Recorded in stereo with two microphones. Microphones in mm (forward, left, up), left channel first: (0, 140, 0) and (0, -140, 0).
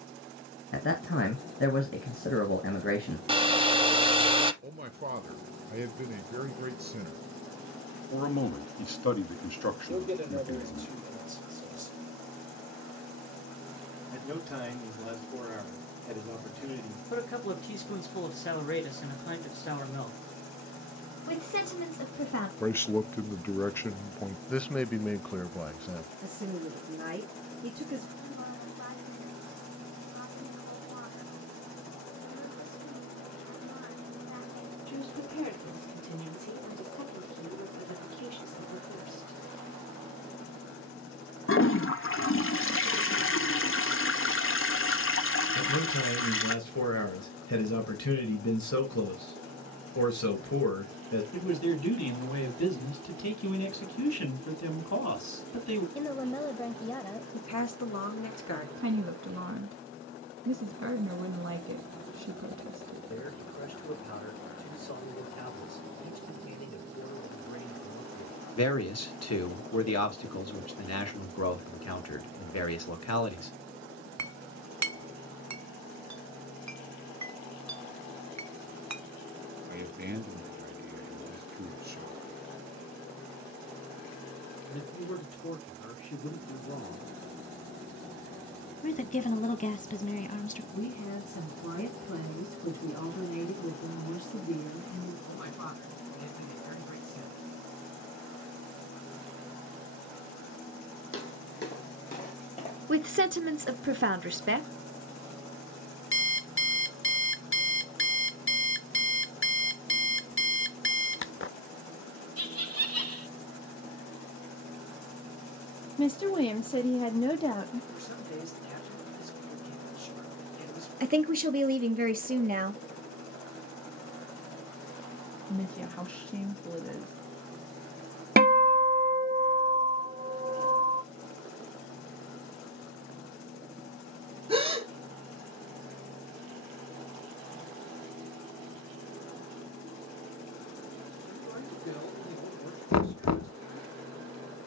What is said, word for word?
At that time, there was a considerable emigration. O my father, I have been a very great sinner. For a moment, he studied the construction of the mechanism. At no time these last four hours had his opportunity. Put a couple of teaspoonsful of saleratus in a pint of sour milk. With sentiments of profound... Christ looked in the direction and pointed. This may be made clear by example. As soon as it was night, he took his... She was prepared for this contingency and to supplement him with the avocations that were first. At no time in these last four hours had his opportunity been so close, or so poor, that it was their duty in the way of business to take you in execution for them costs. But they were... In the lamella branchiata, he passed along next garden. Tiny looked alarmed. Missus Gardner wouldn't like it, she protested. There he crushed to a powder two soluble tablets, each containing a quarter of a grain of mercury. Various, too, were the obstacles which the national growth encountered in various localities. I abandoned that idea and left to it so. And if we were to torture her, she wouldn't be wrong. Ruth had given a little gasp as Mary Armstrong. We had some quiet plays, which we alternated with the more severe and... Oh, my father, I have been a very great sinner. With sentiments of profound respect, Mister Williams said he had no doubt. For some days, the captain of the speaker came out sharp, and it was... I think we shall be leaving very soon now. Mitya, how shameful it is.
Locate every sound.
0.7 s a man speaking: 50° left (ahead or behind), 1.3 m
3.3 s a hair dryer: 20° right (ahead or behind), 0.6 m
4.6 s a man speaking: 35° right (ahead or behind), 0.7 m
8.1 s a man speaking: 60° left (ahead or behind), 1.3 m
9.9 s a man speaking: 25° right (ahead or behind), 3 m
14.1 s a man speaking: centre (ahead or behind), 3 m
17.1 s a man speaking: 40° left (ahead or behind), 2.5 m
21.3 s a woman speaking: 65° left (ahead or behind), 1.7 m
22.6 s a man speaking: 10° left (ahead or behind), 0.6 m
24.5 s a man speaking: 5° left (ahead or behind), 0.5 m
26.2 s a woman speaking: 35° right (ahead or behind), 2 m
28.2 s a woman speaking: 70° left (ahead or behind), 5.5 m
34.9 s a woman speaking: 70° left (ahead or behind), 4.5 m
41.5 s a toilet flushing: 50° left (ahead or behind), 0.7 m
45.5 s a man speaking: 80° left, 4 m
51.3 s a man speaking: 75° left (ahead or behind), 3 m
56.0 s a woman speaking: 15° left (ahead or behind), 0.7 m
57.3 s a woman speaking: 65° left (ahead or behind), 1.7 m
58.8 s a woman speaking: 60° right (ahead or behind), 1.0 m
63.1 s a man speaking: 60° left (ahead or behind), 3.5 m
68.6 s a man speaking: 65° left (ahead or behind), 1.4 m
74.2 s a clink: 70° right (ahead or behind), 0.6 m
79.7 s a man speaking: 35° right (ahead or behind), 1.6 m
84.7 s a man speaking: 55° left (ahead or behind), 2.5 m
88.8 s a woman speaking: 25° left (ahead or behind), 1.0 m
90.7 s a woman speaking: 75° left (ahead or behind), 3 m
95.3 s a man speaking: 80° left, 4 m
101.1 s footsteps: 45° left (ahead or behind), 2.5 m; by 102.8 s 20° left (ahead or behind), 4 m
102.9 s a woman speaking: 45° right (ahead or behind), 0.9 m
106.1 s an alarm clock: 45° left (ahead or behind), 0.6 m
112.4 s laughter: 55° right (ahead or behind), 1.2 m
116.0 s a woman speaking: 20° left (ahead or behind), 1.4 m
117.9 s a man speaking: 65° left (ahead or behind), 4.5 m
121.0 s a woman speaking: 30° right (ahead or behind), 1.0 m
125.5 s a woman speaking: 5° left (ahead or behind), 1.3 m
128.4 s a guitar: 35° right (ahead or behind), 0.6 m
134.5 s a gasp: 20° right (ahead or behind), 1.3 m
141.2 s a man speaking: 75° left (ahead or behind), 4 m
142.9 s knocking: 70° left (ahead or behind), 0.7 m